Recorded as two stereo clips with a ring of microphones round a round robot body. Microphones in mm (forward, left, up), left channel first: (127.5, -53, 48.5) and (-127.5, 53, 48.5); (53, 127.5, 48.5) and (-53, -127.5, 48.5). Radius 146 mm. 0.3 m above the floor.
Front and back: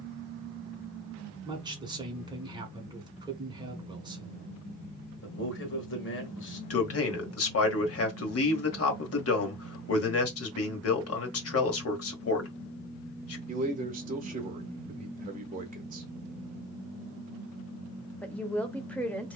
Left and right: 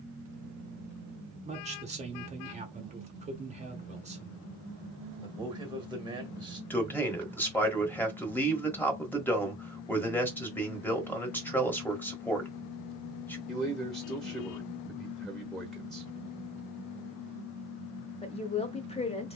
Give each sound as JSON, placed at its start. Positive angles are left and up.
{"t": 1.4, "sound": "a man speaking", "azimuth_deg": -145, "distance_m": 1.3}
{"t": 5.2, "sound": "a man speaking", "azimuth_deg": -45, "distance_m": 1.6}
{"t": 6.7, "sound": "a man speaking", "azimuth_deg": -15, "distance_m": 1.3}
{"t": 13.5, "sound": "a man speaking", "azimuth_deg": 155, "distance_m": 1.0}
{"t": 18.2, "sound": "a woman speaking", "azimuth_deg": 55, "distance_m": 0.9}